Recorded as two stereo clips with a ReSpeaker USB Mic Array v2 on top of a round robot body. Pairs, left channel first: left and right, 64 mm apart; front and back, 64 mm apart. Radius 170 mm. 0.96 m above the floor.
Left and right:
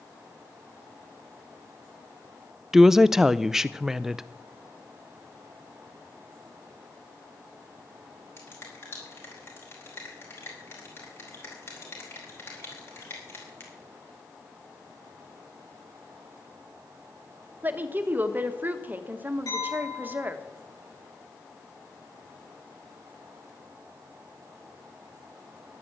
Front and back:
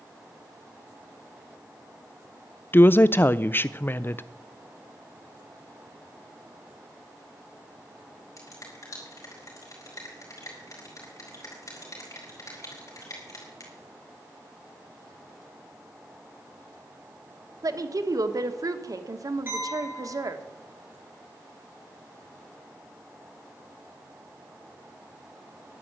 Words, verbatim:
Do as I tell you, she commanded. Let me give you a bit of fruitcake and some of the cherry preserve.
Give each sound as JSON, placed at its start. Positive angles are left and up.
{"t": 2.7, "sound": "a woman speaking", "azimuth_deg": -10, "distance_m": 0.5}
{"t": 8.4, "sound": "a finger snap", "azimuth_deg": 40, "distance_m": 4.5}
{"t": 13.6, "sound": "a finger snap", "azimuth_deg": 35, "distance_m": 3.0}
{"t": 17.6, "sound": "a woman speaking", "azimuth_deg": -150, "distance_m": 1.2}
{"t": 19.5, "sound": "a clink", "azimuth_deg": 120, "distance_m": 10.0}